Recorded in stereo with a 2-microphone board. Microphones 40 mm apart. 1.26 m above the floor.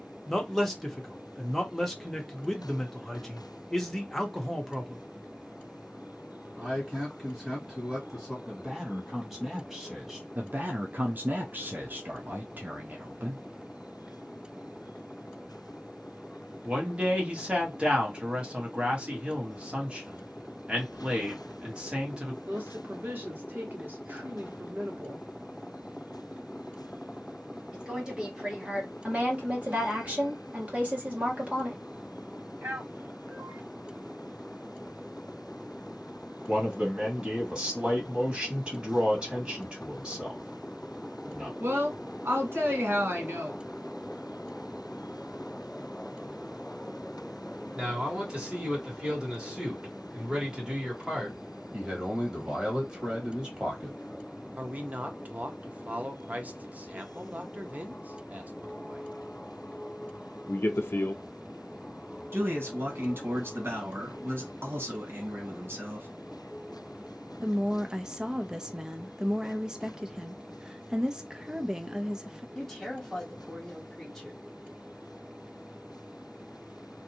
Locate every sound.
0.3 s a man speaking: 5° left (ahead or behind), 0.9 m
6.6 s a man speaking: 15° right (ahead or behind), 1.6 m
8.5 s a man speaking: 10° right (ahead or behind), 1.5 m
10.3 s a man speaking: 50° right (ahead or behind), 0.5 m
16.6 s a man speaking: 25° right (ahead or behind), 1.3 m
22.5 s a woman speaking: 50° right (ahead or behind), 1.2 m
27.7 s a woman speaking: 20° right (ahead or behind), 1.8 m
29.0 s a woman speaking: 35° right (ahead or behind), 1.3 m
32.6 s a man speaking: 75° right (ahead or behind), 0.9 m
36.5 s a man speaking: 25° right (ahead or behind), 1.9 m
41.6 s a woman speaking: 80° right, 1.2 m
47.8 s a man speaking: 20° right (ahead or behind), 1.5 m
51.7 s a man speaking: 20° right (ahead or behind), 1.7 m
54.6 s a man speaking: 40° right (ahead or behind), 0.7 m
60.5 s a man speaking: 75° left (ahead or behind), 0.6 m
62.3 s a man speaking: 70° right (ahead or behind), 1.7 m
67.4 s a woman speaking: 15° right (ahead or behind), 0.5 m
72.5 s a woman speaking: 5° left (ahead or behind), 0.9 m